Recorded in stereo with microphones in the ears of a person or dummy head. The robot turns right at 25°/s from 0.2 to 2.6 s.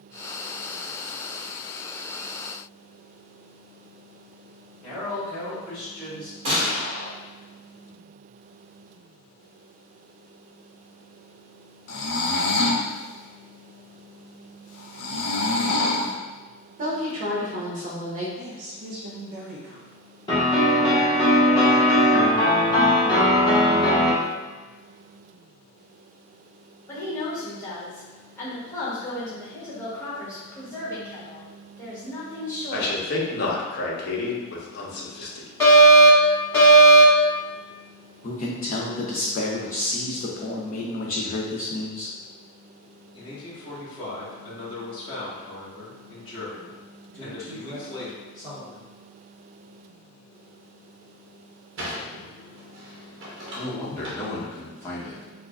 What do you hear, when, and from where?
4.8 s a man speaking: centre (ahead or behind), 1.8 m
6.5 s a gunshot: 25° right (ahead or behind), 1.3 m
11.9 s snoring: 75° left (ahead or behind), 0.7 m
16.8 s a woman speaking: 40° right (ahead or behind), 1.0 m
18.4 s a woman speaking: 60° right (ahead or behind), 1.1 m
20.3 s a piano: 25° left (ahead or behind), 1.1 m
26.9 s a woman speaking: 20° left (ahead or behind), 1.2 m
32.7 s a man speaking: 60° left (ahead or behind), 1.2 m
35.6 s a fire alarm: 15° left (ahead or behind), 1.4 m
38.2 s a man speaking: 45° left (ahead or behind), 0.8 m
43.1 s a man speaking: 30° left (ahead or behind), 1.1 m
47.1 s a man speaking: centre (ahead or behind), 1.4 m
51.8 s a sliding door: 55° right (ahead or behind), 0.7 m
53.5 s a man speaking: 15° left (ahead or behind), 1.0 m